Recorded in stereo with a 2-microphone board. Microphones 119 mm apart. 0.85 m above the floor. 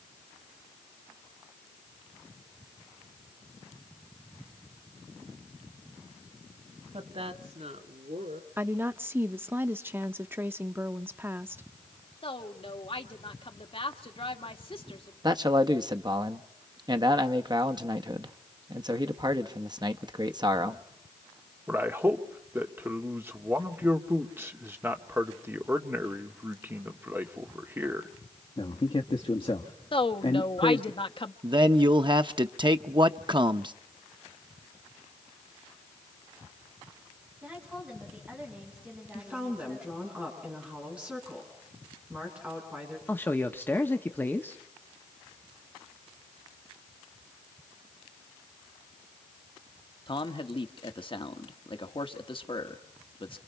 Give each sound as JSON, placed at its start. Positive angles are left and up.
{"t": 6.9, "sound": "a woman speaking", "side_deg": -55, "distance_m": 1.5}
{"t": 8.6, "sound": "a woman speaking", "side_deg": -20, "distance_m": 0.6}
{"t": 12.2, "sound": "a woman speaking", "side_deg": 50, "distance_m": 1.8}
{"t": 15.2, "sound": "a man speaking", "side_deg": -35, "distance_m": 1.1}
{"t": 21.7, "sound": "a man speaking", "side_deg": -20, "distance_m": 1.6}
{"t": 28.6, "sound": "a man speaking", "side_deg": 45, "distance_m": 1.3}
{"t": 29.9, "sound": "a woman speaking", "side_deg": 45, "distance_m": 0.9}
{"t": 31.4, "sound": "a man speaking", "side_deg": -40, "distance_m": 0.7}
{"t": 37.4, "sound": "a woman speaking", "side_deg": -15, "distance_m": 8.5}
{"t": 39.1, "sound": "a woman speaking", "side_deg": -10, "distance_m": 9.5}
{"t": 43.1, "sound": "a man speaking", "side_deg": 15, "distance_m": 1.1}
{"t": 50.1, "sound": "a man speaking", "side_deg": 45, "distance_m": 1.4}